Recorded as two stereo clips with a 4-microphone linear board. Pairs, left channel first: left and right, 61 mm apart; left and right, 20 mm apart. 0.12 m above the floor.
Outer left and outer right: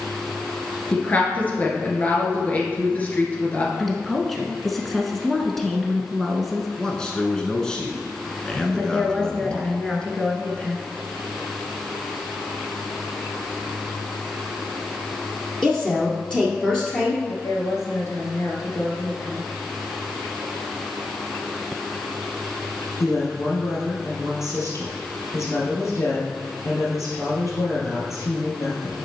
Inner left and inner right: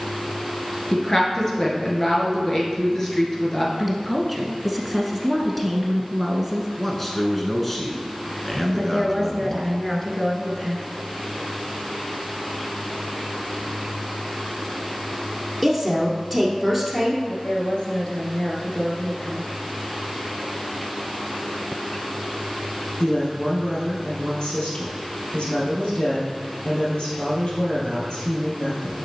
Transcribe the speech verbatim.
He cracked his whip and rattled away through the streets without... But in poetry, the success is not attained when it blows and... Once there was no sea, and but there was no time now to go over the path. If so, take first train. But there was no time now to go over the path. He left one brother and one sister. His mother was dead, and of his father's whereabouts he knew nothing.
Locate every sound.
0.9 s a woman speaking: 25° left (ahead or behind), 1.8 m
3.8 s a woman speaking: 5° left (ahead or behind), 1.1 m
6.8 s a man speaking: 10° left (ahead or behind), 1.1 m
8.8 s a woman speaking: 15° left (ahead or behind), 1.3 m
15.6 s a woman speaking: 10° left (ahead or behind), 1.9 m
17.3 s a woman speaking: 50° left (ahead or behind), 1.9 m
23.0 s a woman speaking: 55° left (ahead or behind), 3 m